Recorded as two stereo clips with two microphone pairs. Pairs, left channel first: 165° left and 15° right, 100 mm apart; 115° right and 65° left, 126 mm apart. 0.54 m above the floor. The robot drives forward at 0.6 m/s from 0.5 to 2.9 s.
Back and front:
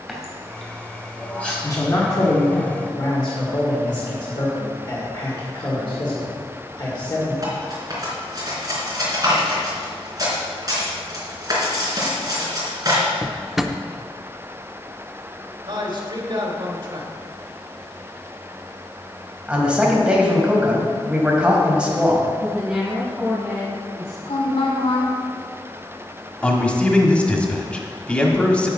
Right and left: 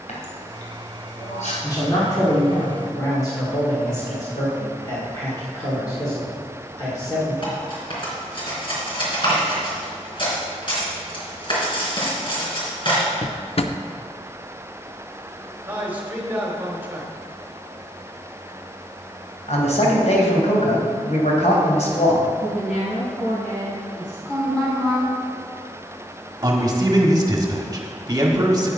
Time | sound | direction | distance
0.1 | a running tap | 105° right | 2.5 m
1.6 | a man speaking | 155° right | 1.6 m
7.4 | cutlery clinking | 65° right | 3.5 m
13.2 | a drawer | 105° right | 0.5 m
15.7 | a man speaking | 5° right | 2.0 m
19.5 | a man speaking | 95° right | 2.5 m
22.4 | a woman speaking | 100° right | 4.5 m
24.2 | a woman speaking | 165° left | 4 m
26.4 | a man speaking | 100° left | 1.4 m